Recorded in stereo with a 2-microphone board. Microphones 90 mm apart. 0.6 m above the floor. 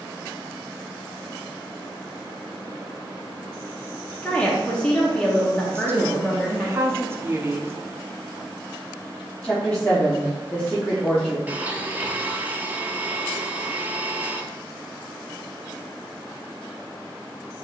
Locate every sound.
4.2 s a woman speaking: 10° left (ahead or behind), 0.9 m
5.8 s a woman speaking: 25° right (ahead or behind), 0.6 m
9.4 s a woman speaking: 10° left (ahead or behind), 1.2 m
11.5 s a blender: 20° right (ahead or behind), 0.6 m